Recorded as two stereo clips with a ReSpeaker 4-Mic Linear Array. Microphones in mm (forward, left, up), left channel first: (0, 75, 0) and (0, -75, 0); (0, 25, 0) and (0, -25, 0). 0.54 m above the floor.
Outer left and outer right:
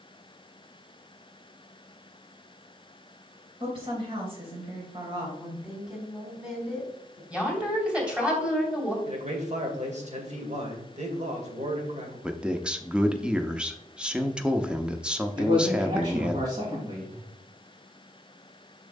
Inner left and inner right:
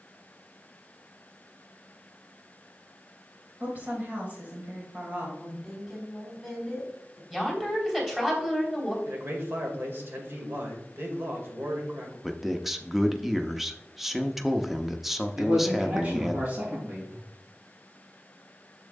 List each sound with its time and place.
3.6 s a woman speaking: 40° right (ahead or behind), 3 m
5.4 s a woman speaking: 5° right (ahead or behind), 3 m
7.3 s a woman speaking: 10° right (ahead or behind), 3 m
9.1 s a man speaking: 50° right (ahead or behind), 2 m
12.2 s a man speaking: 5° right (ahead or behind), 0.6 m
15.4 s a man speaking: 40° right (ahead or behind), 4 m